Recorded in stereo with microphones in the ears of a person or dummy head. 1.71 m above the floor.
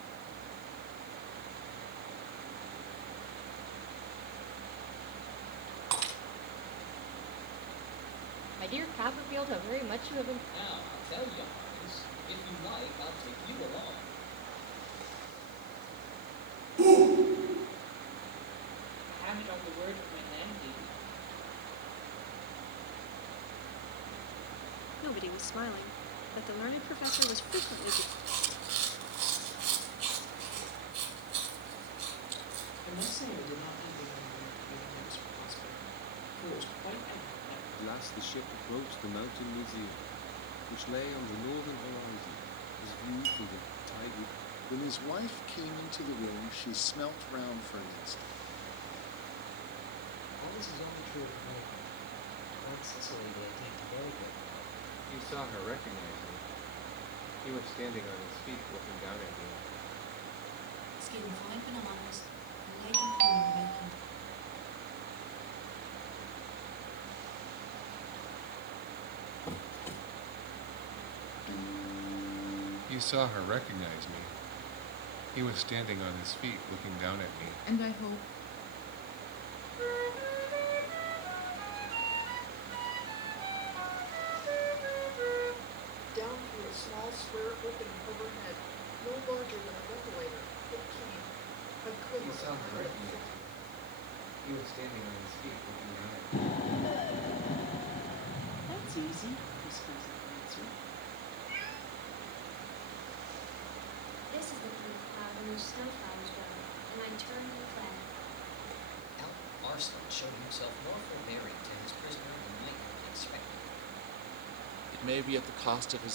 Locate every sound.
5.9 s breaking glass: 75° right (ahead or behind), 5.5 m
8.6 s a woman speaking: 30° right (ahead or behind), 1.2 m
10.5 s a man speaking: 25° left (ahead or behind), 5.5 m
16.8 s a shout: 45° right (ahead or behind), 1.4 m
19.1 s a woman speaking: 45° right (ahead or behind), 7 m
25.0 s a woman speaking: 80° left, 0.7 m
27.0 s chewing: 85° right, 4.5 m
32.9 s a woman speaking: 45° left (ahead or behind), 4.5 m
37.7 s a man speaking: 70° left (ahead or behind), 0.6 m
43.2 s a clink: 65° right (ahead or behind), 2.5 m
44.7 s a man speaking: 65° left (ahead or behind), 0.7 m
50.4 s a man speaking: 80° left, 1.6 m
55.1 s a man speaking: 5° left (ahead or behind), 1.2 m
61.0 s a woman speaking: 85° right, 4.5 m
62.9 s a doorbell: 75° right (ahead or behind), 1.9 m
69.5 s a squeak: 10° left (ahead or behind), 2.0 m
71.5 s singing: 45° left (ahead or behind), 1.9 m
72.9 s a man speaking: 60° right (ahead or behind), 1.0 m
77.7 s a woman speaking: 55° left (ahead or behind), 0.7 m
79.8 s a flute: 40° right (ahead or behind), 3.5 m
86.1 s a woman speaking: centre (ahead or behind), 6.5 m
92.2 s a man speaking: 45° right (ahead or behind), 4.5 m
96.3 s an explosion: 40° left (ahead or behind), 0.7 m
98.7 s a woman speaking: 20° left (ahead or behind), 3 m
101.5 s a cat meowing: 50° right (ahead or behind), 2.5 m
104.3 s a woman speaking: 80° right, 4.5 m
109.2 s a man speaking: 70° left (ahead or behind), 3.5 m
114.9 s a man speaking: 70° right (ahead or behind), 0.9 m